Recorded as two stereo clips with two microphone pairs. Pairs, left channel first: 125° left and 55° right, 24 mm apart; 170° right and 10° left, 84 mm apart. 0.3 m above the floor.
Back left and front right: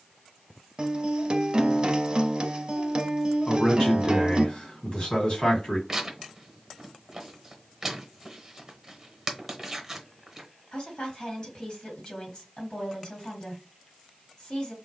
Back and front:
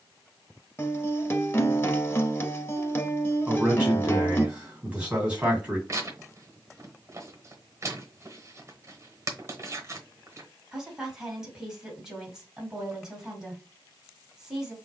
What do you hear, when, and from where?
0.8 s a guitar: 105° right, 0.6 m
3.5 s a man speaking: 80° left, 2.0 m
5.9 s tearing paper: 15° left, 1.0 m
10.7 s a woman speaking: 90° left, 2.0 m